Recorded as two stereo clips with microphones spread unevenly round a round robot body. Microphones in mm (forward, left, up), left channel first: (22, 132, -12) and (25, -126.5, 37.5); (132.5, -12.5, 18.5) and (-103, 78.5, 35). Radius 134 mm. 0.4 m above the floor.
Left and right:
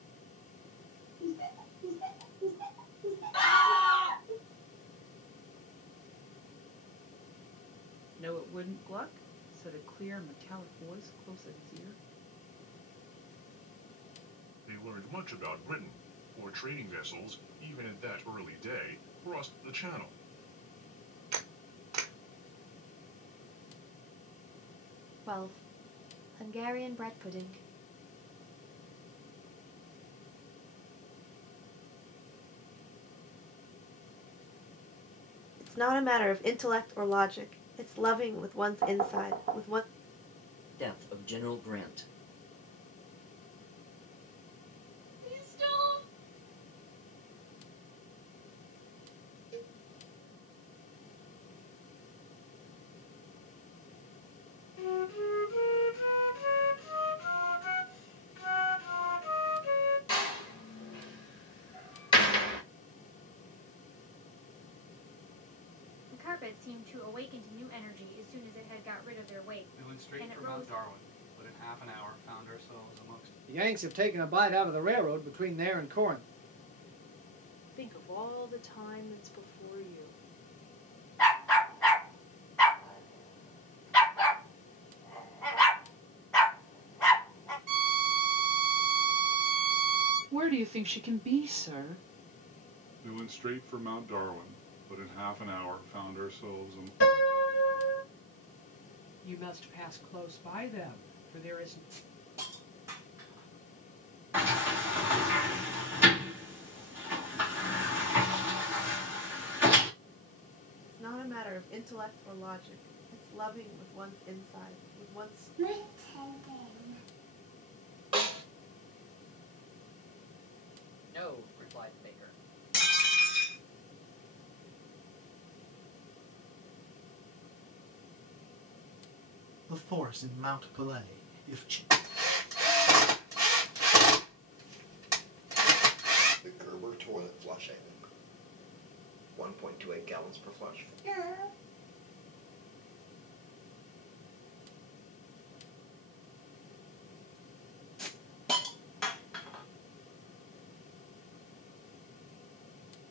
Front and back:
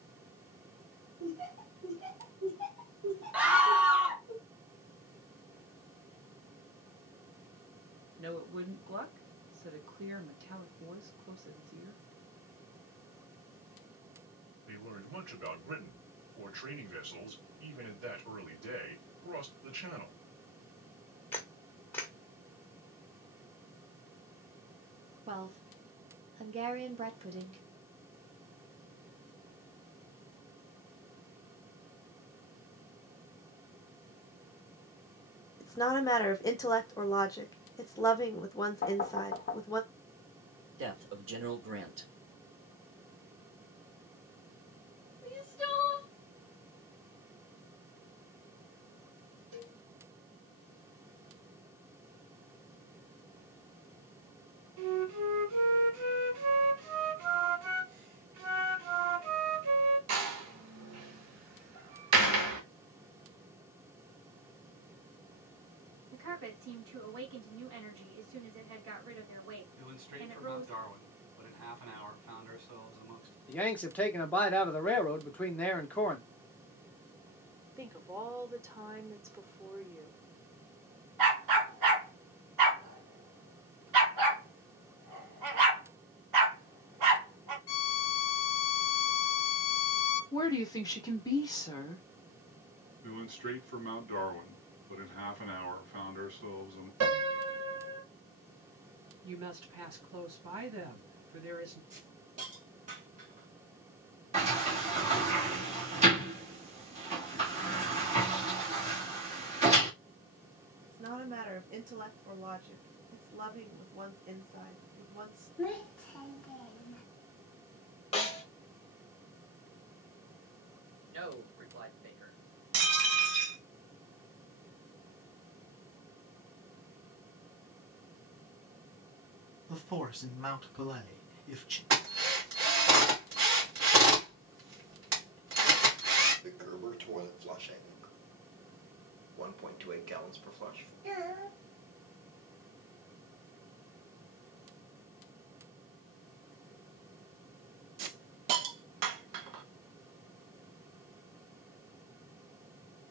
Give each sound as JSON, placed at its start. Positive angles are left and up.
{"t": 1.2, "sound": "laughter", "azimuth_deg": 145, "distance_m": 2.0}
{"t": 3.3, "sound": "a scream", "azimuth_deg": 70, "distance_m": 1.0}
{"t": 8.2, "sound": "a woman speaking", "azimuth_deg": 160, "distance_m": 1.2}
{"t": 14.7, "sound": "a man speaking", "azimuth_deg": -165, "distance_m": 2.0}
{"t": 21.3, "sound": "a camera shutter", "azimuth_deg": -95, "distance_m": 0.7}
{"t": 25.3, "sound": "a woman speaking", "azimuth_deg": 160, "distance_m": 0.8}
{"t": 35.6, "sound": "a woman speaking", "azimuth_deg": 30, "distance_m": 0.8}
{"t": 38.8, "sound": "knocking", "azimuth_deg": -40, "distance_m": 0.6}
{"t": 40.8, "sound": "a man speaking", "azimuth_deg": 160, "distance_m": 1.5}
{"t": 45.2, "sound": "crying", "azimuth_deg": -90, "distance_m": 1.2}
{"t": 49.5, "sound": "a cowbell", "azimuth_deg": 170, "distance_m": 2.5}
{"t": 54.8, "sound": "a flute", "azimuth_deg": 135, "distance_m": 0.9}
{"t": 60.1, "sound": "a door slam", "azimuth_deg": 155, "distance_m": 1.3}
{"t": 66.1, "sound": "a woman speaking", "azimuth_deg": -175, "distance_m": 1.9}
{"t": 69.8, "sound": "a man speaking", "azimuth_deg": 170, "distance_m": 2.5}
{"t": 73.5, "sound": "a man speaking", "azimuth_deg": -80, "distance_m": 0.8}
{"t": 77.8, "sound": "a woman speaking", "azimuth_deg": 80, "distance_m": 1.0}
{"t": 81.2, "sound": "a dog barking", "azimuth_deg": 180, "distance_m": 1.6}
{"t": 87.7, "sound": "a violin", "azimuth_deg": -65, "distance_m": 0.5}
{"t": 90.3, "sound": "a woman speaking", "azimuth_deg": -40, "distance_m": 0.9}
{"t": 93.0, "sound": "a man speaking", "azimuth_deg": -155, "distance_m": 2.5}
{"t": 97.0, "sound": "a piano", "azimuth_deg": 145, "distance_m": 1.3}
{"t": 99.2, "sound": "a woman speaking", "azimuth_deg": 165, "distance_m": 2.5}
{"t": 101.9, "sound": "a hiss", "azimuth_deg": 180, "distance_m": 1.5}
{"t": 104.3, "sound": "a sliding door", "azimuth_deg": 170, "distance_m": 1.3}
{"t": 110.8, "sound": "a woman speaking", "azimuth_deg": 160, "distance_m": 0.9}
{"t": 115.6, "sound": "a child speaking", "azimuth_deg": -100, "distance_m": 1.1}
{"t": 118.1, "sound": "a snare drum", "azimuth_deg": -15, "distance_m": 1.0}
{"t": 121.1, "sound": "a man speaking", "azimuth_deg": 145, "distance_m": 1.4}
{"t": 122.7, "sound": "dishes clattering", "azimuth_deg": 140, "distance_m": 1.4}
{"t": 129.7, "sound": "a man speaking", "azimuth_deg": -125, "distance_m": 1.2}
{"t": 131.9, "sound": "a drill", "azimuth_deg": -175, "distance_m": 2.0}
{"t": 136.4, "sound": "a toilet flushing", "azimuth_deg": -155, "distance_m": 0.9}
{"t": 141.0, "sound": "a child speaking", "azimuth_deg": -165, "distance_m": 1.3}
{"t": 148.0, "sound": "a hiss", "azimuth_deg": 180, "distance_m": 0.5}